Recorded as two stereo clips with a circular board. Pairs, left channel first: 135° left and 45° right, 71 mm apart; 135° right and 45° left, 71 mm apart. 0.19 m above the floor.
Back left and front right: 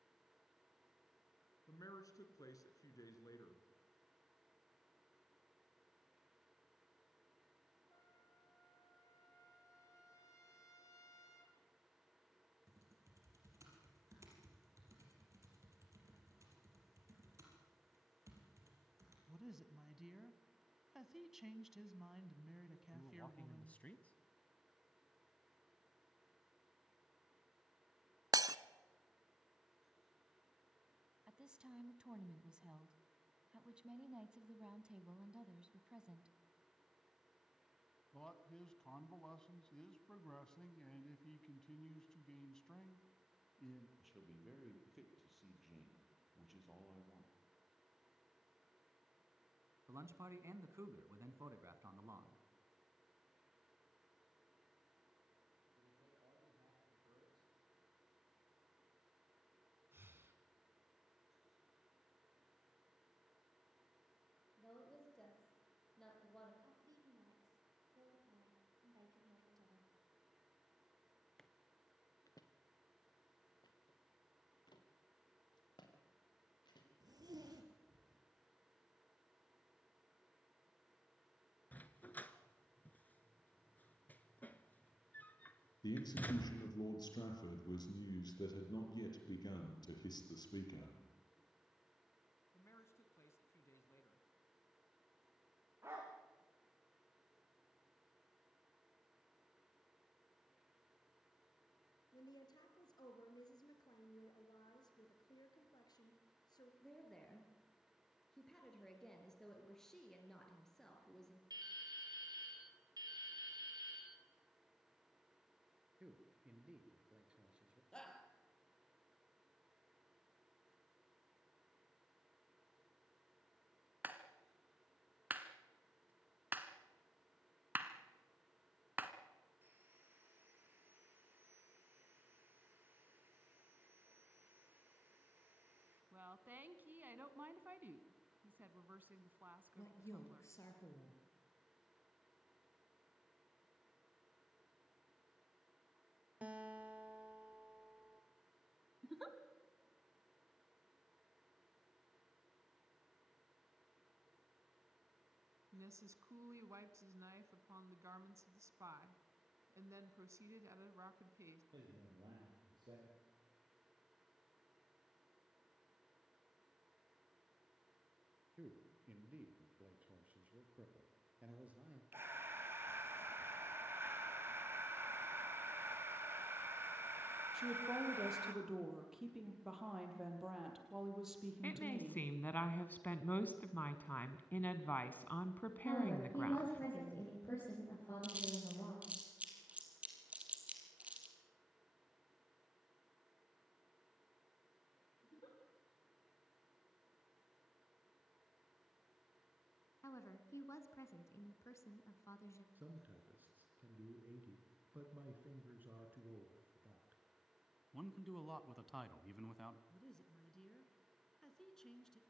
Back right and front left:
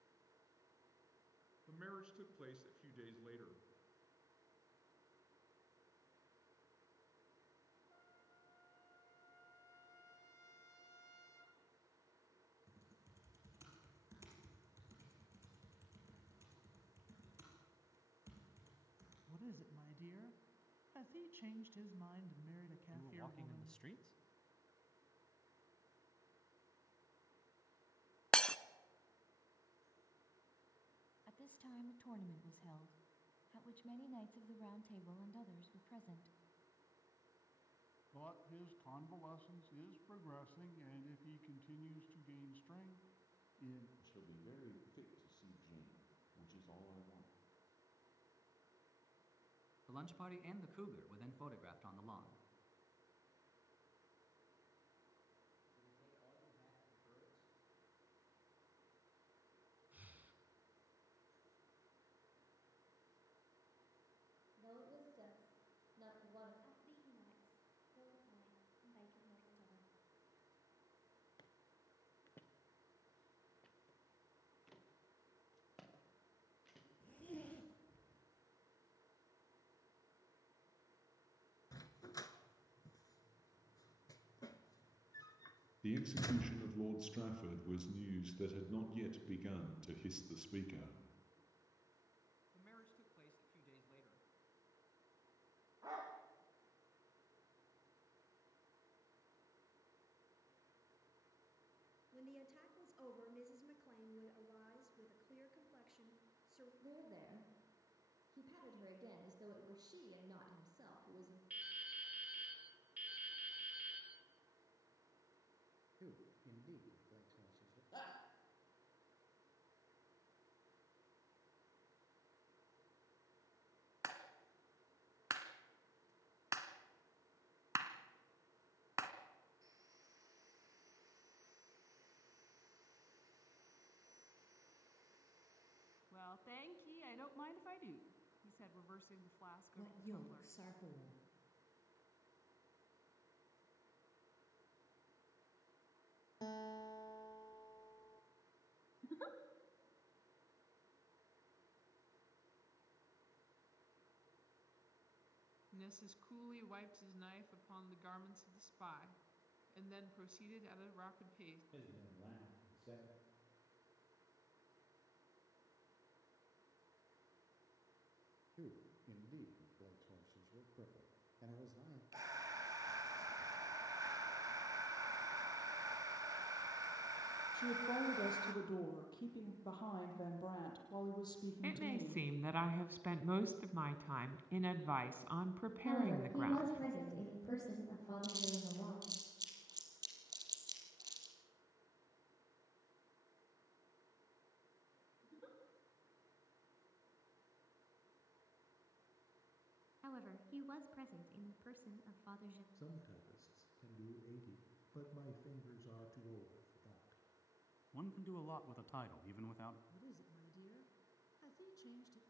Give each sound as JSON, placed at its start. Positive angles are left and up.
{"t": 1.7, "sound": "a man speaking", "azimuth_deg": 120, "distance_m": 3.0}
{"t": 7.9, "sound": "a trumpet", "azimuth_deg": 175, "distance_m": 3.5}
{"t": 12.7, "sound": "typing on a keyboard", "azimuth_deg": 0, "distance_m": 5.5}
{"t": 19.3, "sound": "a woman speaking", "azimuth_deg": 35, "distance_m": 1.3}
{"t": 22.9, "sound": "a man speaking", "azimuth_deg": 165, "distance_m": 1.1}
{"t": 28.3, "sound": "breaking glass", "azimuth_deg": -60, "distance_m": 0.7}
{"t": 31.3, "sound": "a woman speaking", "azimuth_deg": -105, "distance_m": 1.2}
{"t": 38.1, "sound": "a man speaking", "azimuth_deg": -160, "distance_m": 1.6}
{"t": 44.0, "sound": "a man speaking", "azimuth_deg": -135, "distance_m": 4.5}
{"t": 49.9, "sound": "a man speaking", "azimuth_deg": -30, "distance_m": 1.6}
{"t": 55.8, "sound": "a man speaking", "azimuth_deg": -55, "distance_m": 8.0}
{"t": 59.9, "sound": "breathing", "azimuth_deg": -10, "distance_m": 1.6}
{"t": 64.6, "sound": "a woman speaking", "azimuth_deg": 50, "distance_m": 6.5}
{"t": 66.6, "sound": "a woman speaking", "azimuth_deg": -70, "distance_m": 5.0}
{"t": 71.4, "sound": "footsteps", "azimuth_deg": -145, "distance_m": 0.9}
{"t": 77.0, "sound": "a zipper", "azimuth_deg": -65, "distance_m": 3.0}
{"t": 81.7, "sound": "a dog barking", "azimuth_deg": -160, "distance_m": 1.1}
{"t": 85.8, "sound": "a man speaking", "azimuth_deg": 125, "distance_m": 5.0}
{"t": 92.5, "sound": "a man speaking", "azimuth_deg": 160, "distance_m": 1.8}
{"t": 95.8, "sound": "a dog barking", "azimuth_deg": 10, "distance_m": 5.5}
{"t": 102.1, "sound": "a woman speaking", "azimuth_deg": 130, "distance_m": 4.0}
{"t": 106.8, "sound": "a woman speaking", "azimuth_deg": 50, "distance_m": 3.5}
{"t": 111.5, "sound": "dripping", "azimuth_deg": -25, "distance_m": 4.5}
{"t": 116.0, "sound": "a man speaking", "azimuth_deg": 30, "distance_m": 4.0}
{"t": 117.9, "sound": "a shout", "azimuth_deg": -150, "distance_m": 5.0}
{"t": 124.0, "sound": "a clap", "azimuth_deg": 10, "distance_m": 1.6}
{"t": 129.6, "sound": "sawing", "azimuth_deg": 10, "distance_m": 3.5}
{"t": 136.1, "sound": "a woman speaking", "azimuth_deg": -95, "distance_m": 1.5}
{"t": 139.8, "sound": "a woman speaking", "azimuth_deg": 180, "distance_m": 3.5}
{"t": 146.4, "sound": "a guitar", "azimuth_deg": -115, "distance_m": 2.0}
{"t": 149.0, "sound": "a giggle", "azimuth_deg": -130, "distance_m": 1.5}
{"t": 155.7, "sound": "a woman speaking", "azimuth_deg": -25, "distance_m": 1.4}
{"t": 161.7, "sound": "a man speaking", "azimuth_deg": -35, "distance_m": 6.0}
{"t": 168.6, "sound": "a man speaking", "azimuth_deg": 25, "distance_m": 3.5}
{"t": 172.1, "sound": "breathing", "azimuth_deg": 10, "distance_m": 1.8}
{"t": 177.5, "sound": "a woman speaking", "azimuth_deg": -130, "distance_m": 4.5}
{"t": 181.6, "sound": "a woman speaking", "azimuth_deg": 85, "distance_m": 1.3}
{"t": 185.8, "sound": "a woman speaking", "azimuth_deg": -175, "distance_m": 7.5}
{"t": 188.2, "sound": "chewing", "azimuth_deg": 25, "distance_m": 3.0}
{"t": 195.2, "sound": "a giggle", "azimuth_deg": 115, "distance_m": 9.5}
{"t": 200.0, "sound": "a woman speaking", "azimuth_deg": 100, "distance_m": 2.0}
{"t": 202.8, "sound": "a man speaking", "azimuth_deg": -105, "distance_m": 2.5}
{"t": 207.9, "sound": "a man speaking", "azimuth_deg": -135, "distance_m": 1.2}
{"t": 209.9, "sound": "a woman speaking", "azimuth_deg": -145, "distance_m": 2.5}